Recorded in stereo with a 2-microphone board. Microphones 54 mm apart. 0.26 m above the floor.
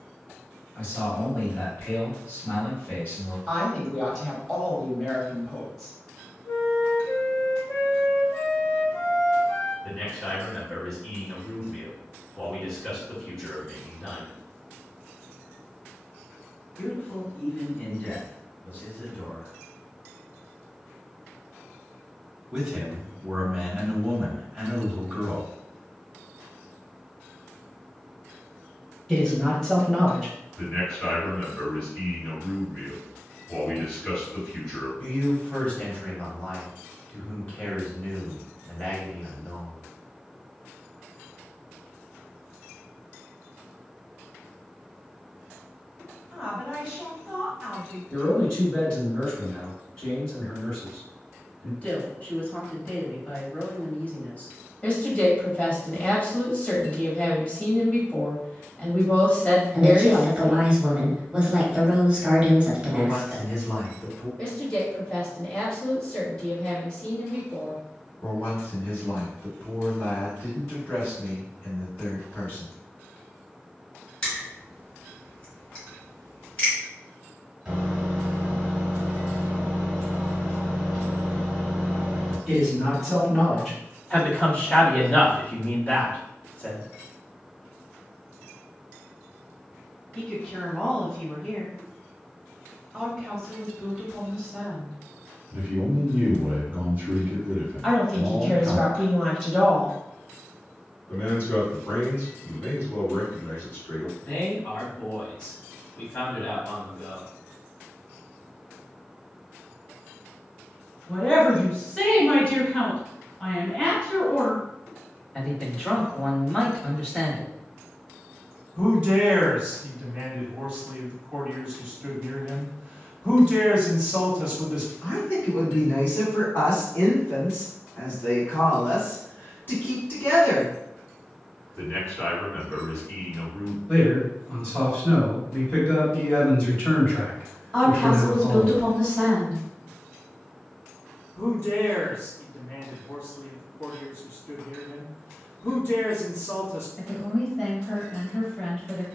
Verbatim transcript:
I saw only that pale, smiling face in the... I think we ought to have all the American poets. The next I remember is eating a root beer while we discussed the future of making diamond. Beautiful even in death was Isadora. With him were a man and a woman and a little girl. It is not itself knowledge. The next I remember is eating a root beer while we discussed the future of... You first entering on life, to whom care is new and agony unknown. Ah, but I shall not out it. There are only two beds in the nursery now, Jane's and her nurse's. Still, she was haunted daily by a growing uneasiness. Mister Dick professed an absolute certainty of having seen him before, and we both said and very the tale simply, of the wise woman was like the rose gardens of Damask. For once in his life, the poor... Mister Dick professed an absolute certainty of having seen him before. For once in his life, the poor lad didn't address me in the third person. It is not itself knowledge. Have become shabby enough, if you mean that, said. He could cure them all if he were here. Our castle is built upon the sand. If you only knew what I've gone through to get rid of him. I don't think he cares about being liked at all. The man's got the brains, and we may as well recognize it straight away. They are boys. We found it out long ago. Whatever you say, my dear Count, I am at your order. Having been drunk, one might understand it. Who dares, he demanded hoarsely of the courtiers who stood near him, who dares insult us with this? I think it would be nicer for us infants, as they call us, to keep together. The next I remember is eating a root. Later, on soft snow, we picked up E. Evans' return track. Our castle is built upon the sand. Who dares, he demanded hoarsely of the courtiers who stood near him, who dares insult us? I could only thank her and her friend for their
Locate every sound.
0.8 s a man speaking: 35° left (ahead or behind), 1.5 m
3.5 s a woman speaking: 5° left (ahead or behind), 1.3 m
6.5 s a flute: 55° left (ahead or behind), 1.7 m
9.8 s a man speaking: 15° left (ahead or behind), 1.8 m
16.8 s a man speaking: 40° left (ahead or behind), 1.9 m
22.5 s a man speaking: 5° right (ahead or behind), 1.0 m
29.1 s a man speaking: 10° left (ahead or behind), 1.0 m
30.6 s a man speaking: 15° left (ahead or behind), 1.7 m
35.0 s a man speaking: 25° left (ahead or behind), 1.0 m
46.3 s a woman speaking: 5° right (ahead or behind), 1.5 m
48.1 s a man speaking: 25° left (ahead or behind), 1.8 m
51.8 s a woman speaking: 30° left (ahead or behind), 1.1 m
54.8 s a woman speaking: 25° left (ahead or behind), 0.9 m
59.7 s a woman speaking: 20° right (ahead or behind), 1.0 m
62.9 s a man speaking: 20° left (ahead or behind), 1.5 m
64.4 s a woman speaking: 25° left (ahead or behind), 2.0 m
68.2 s a man speaking: 35° left (ahead or behind), 1.8 m
74.2 s crushing: 25° left (ahead or behind), 1.5 m
77.7 s a microwave: 15° right (ahead or behind), 0.9 m
82.5 s a man speaking: 5° left (ahead or behind), 1.8 m
84.1 s a man speaking: 25° left (ahead or behind), 1.3 m
90.2 s a woman speaking: 10° left (ahead or behind), 1.2 m
92.9 s a woman speaking: centre (ahead or behind), 1.1 m
95.5 s a man speaking: 35° right (ahead or behind), 1.1 m
97.8 s a woman speaking: 5° left (ahead or behind), 1.0 m
101.1 s a man speaking: 40° left (ahead or behind), 1.8 m
104.2 s a man speaking: 25° left (ahead or behind), 1.4 m
111.1 s a woman speaking: 20° left (ahead or behind), 1.3 m
115.3 s a man speaking: 25° left (ahead or behind), 1.2 m
118.8 s a man speaking: 20° right (ahead or behind), 1.1 m
125.0 s a woman speaking: 40° left (ahead or behind), 1.8 m
131.8 s a man speaking: 50° left (ahead or behind), 1.9 m
133.9 s a man speaking: 20° left (ahead or behind), 1.5 m
137.7 s a woman speaking: 15° left (ahead or behind), 1.5 m
141.3 s a man speaking: 50° left (ahead or behind), 1.8 m
147.0 s a woman speaking: 15° left (ahead or behind), 1.0 m